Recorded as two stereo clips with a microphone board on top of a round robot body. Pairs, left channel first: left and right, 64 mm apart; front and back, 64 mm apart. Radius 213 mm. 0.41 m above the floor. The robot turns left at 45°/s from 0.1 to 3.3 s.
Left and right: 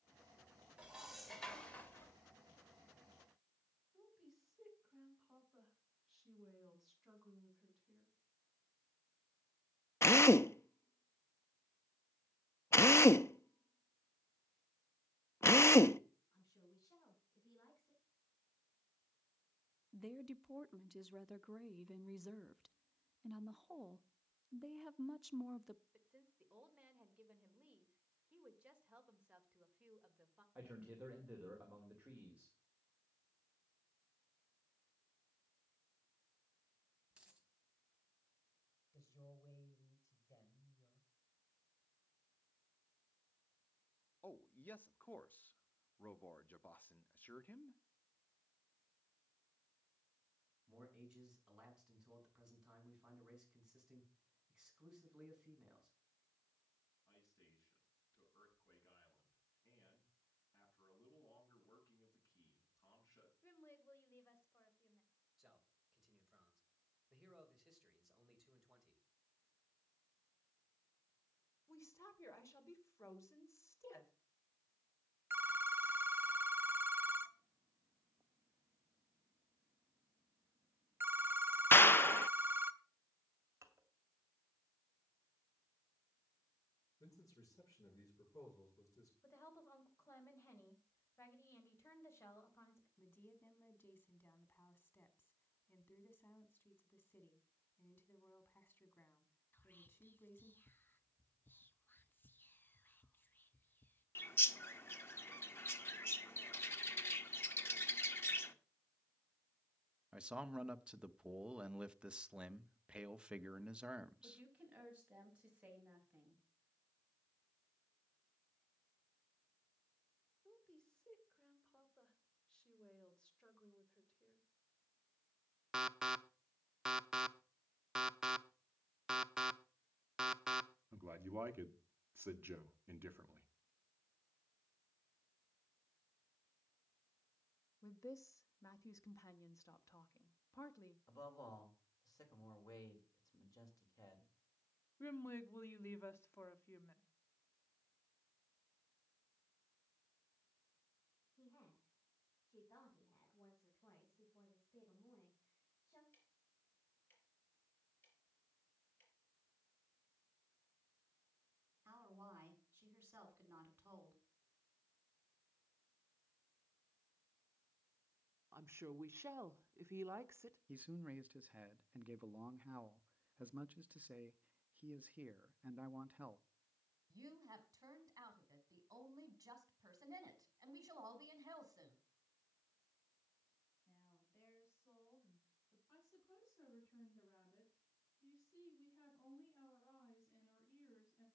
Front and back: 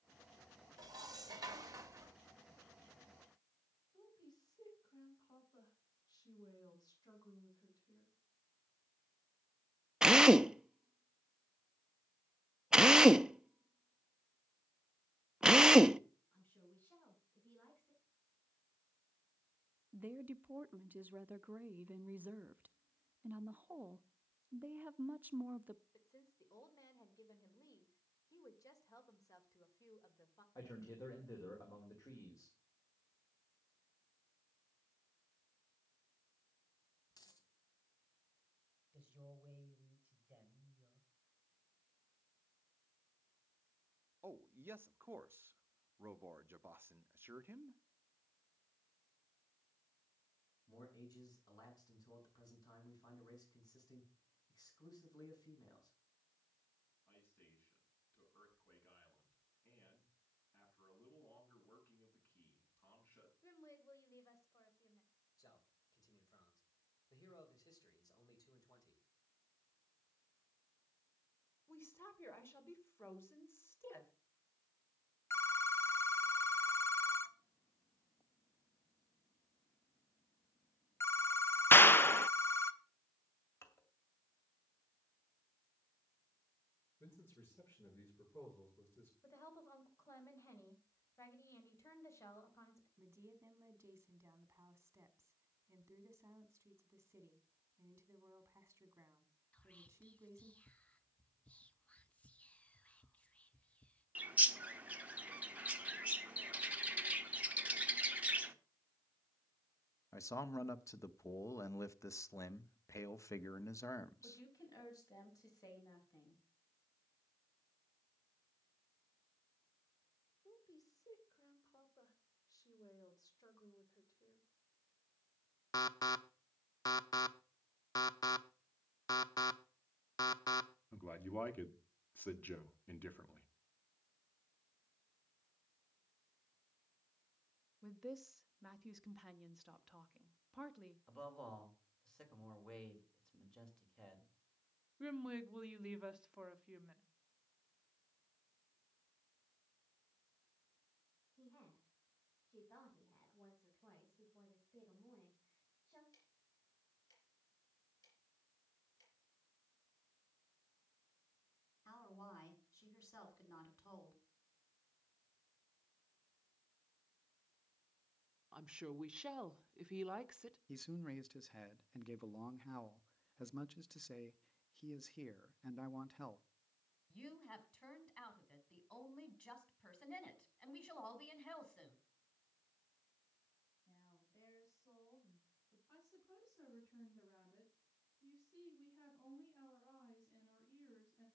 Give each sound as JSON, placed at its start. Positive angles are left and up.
{"t": 0.8, "sound": "dishes clattering", "azimuth_deg": -160, "distance_m": 1.9}
{"t": 3.9, "sound": "a woman speaking", "azimuth_deg": -5, "distance_m": 6.5}
{"t": 10.0, "sound": "a drill", "azimuth_deg": 105, "distance_m": 0.8}
{"t": 16.3, "sound": "a woman speaking", "azimuth_deg": 65, "distance_m": 7.5}
{"t": 19.9, "sound": "a woman speaking", "azimuth_deg": -175, "distance_m": 0.9}
{"t": 25.9, "sound": "a woman speaking", "azimuth_deg": -20, "distance_m": 2.5}
{"t": 30.6, "sound": "a man speaking", "azimuth_deg": -25, "distance_m": 3.0}
{"t": 37.1, "sound": "a dropped coin", "azimuth_deg": -15, "distance_m": 2.5}
{"t": 38.9, "sound": "a man speaking", "azimuth_deg": 110, "distance_m": 3.5}
{"t": 44.2, "sound": "a man speaking", "azimuth_deg": 140, "distance_m": 0.9}
{"t": 50.7, "sound": "a man speaking", "azimuth_deg": -15, "distance_m": 5.5}
{"t": 57.1, "sound": "a man speaking", "azimuth_deg": 60, "distance_m": 8.5}
{"t": 63.4, "sound": "a woman speaking", "azimuth_deg": 40, "distance_m": 3.5}
{"t": 65.4, "sound": "a man speaking", "azimuth_deg": -10, "distance_m": 4.0}
{"t": 71.7, "sound": "a woman speaking", "azimuth_deg": 50, "distance_m": 3.0}
{"t": 75.3, "sound": "a phone ringing", "azimuth_deg": -40, "distance_m": 1.2}
{"t": 81.7, "sound": "a clap", "azimuth_deg": 45, "distance_m": 0.7}
{"t": 83.6, "sound": "dishes clattering", "azimuth_deg": -45, "distance_m": 2.5}
{"t": 87.0, "sound": "a man speaking", "azimuth_deg": 55, "distance_m": 9.0}
{"t": 89.2, "sound": "a woman speaking", "azimuth_deg": 45, "distance_m": 3.5}
{"t": 93.0, "sound": "a woman speaking", "azimuth_deg": 130, "distance_m": 2.0}
{"t": 99.5, "sound": "whispering", "azimuth_deg": 55, "distance_m": 1.0}
{"t": 104.2, "sound": "a bird", "azimuth_deg": 120, "distance_m": 1.4}
{"t": 110.1, "sound": "a man speaking", "azimuth_deg": -20, "distance_m": 1.0}
{"t": 114.2, "sound": "a woman speaking", "azimuth_deg": -25, "distance_m": 5.0}
{"t": 120.5, "sound": "a woman speaking", "azimuth_deg": 10, "distance_m": 3.5}
{"t": 125.7, "sound": "an alarm", "azimuth_deg": -10, "distance_m": 0.8}
{"t": 130.9, "sound": "a man speaking", "azimuth_deg": -50, "distance_m": 1.7}
{"t": 137.8, "sound": "a woman speaking", "azimuth_deg": 95, "distance_m": 1.2}
{"t": 141.1, "sound": "a man speaking", "azimuth_deg": 80, "distance_m": 3.5}
{"t": 145.0, "sound": "a woman speaking", "azimuth_deg": 110, "distance_m": 1.5}
{"t": 151.4, "sound": "a woman speaking", "azimuth_deg": 60, "distance_m": 4.5}
{"t": 156.1, "sound": "ticking", "azimuth_deg": 30, "distance_m": 4.5}
{"t": 161.8, "sound": "a woman speaking", "azimuth_deg": -35, "distance_m": 5.5}
{"t": 168.5, "sound": "a woman speaking", "azimuth_deg": -110, "distance_m": 0.9}
{"t": 170.7, "sound": "a man speaking", "azimuth_deg": -80, "distance_m": 0.8}
{"t": 177.1, "sound": "a woman speaking", "azimuth_deg": -70, "distance_m": 3.5}
{"t": 183.9, "sound": "a woman speaking", "azimuth_deg": 40, "distance_m": 6.5}
{"t": 185.9, "sound": "a woman speaking", "azimuth_deg": 50, "distance_m": 6.5}